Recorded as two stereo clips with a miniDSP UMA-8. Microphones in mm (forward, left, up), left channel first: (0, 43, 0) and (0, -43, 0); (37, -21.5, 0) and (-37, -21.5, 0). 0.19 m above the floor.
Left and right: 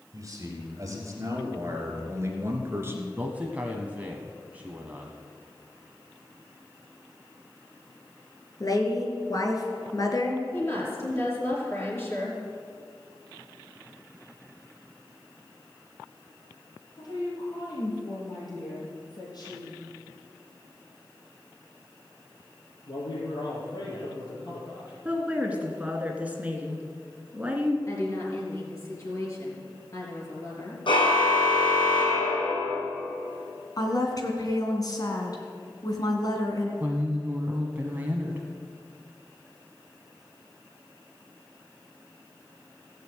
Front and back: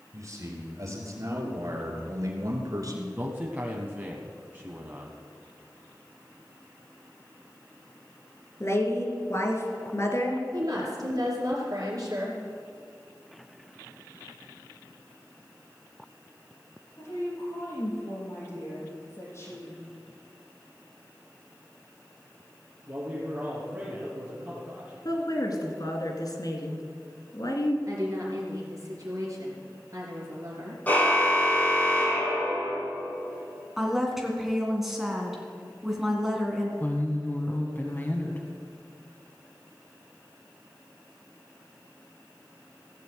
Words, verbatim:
You see, as it's now wired, only one person... Don't think I am vain, she went on. Lady, wife, mother? He must and does love her, I am sure. What are you crying for, my dear? Said she. Well, we were all afraid it was a couple. But where is the father of this maiden? Why do you... I do not envy the situation, either as a lover. I left her pale and sad, with my letter in... When you were open, I entered.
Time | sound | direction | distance
0.1 | a man speaking | 140° right | 3.5 m
3.2 | a man speaking | 145° right | 1.2 m
8.6 | a woman speaking | 50° left | 2.5 m
10.5 | a woman speaking | 145° left | 4 m
17.0 | a woman speaking | 50° left | 6 m
22.9 | a man speaking | 115° left | 4 m
25.1 | a woman speaking | 20° right | 2.5 m
27.9 | a woman speaking | 140° left | 4.5 m
30.9 | a car horn | 70° left | 4 m
33.8 | a woman speaking | 95° left | 2.5 m
36.8 | a woman speaking | 40° right | 1.2 m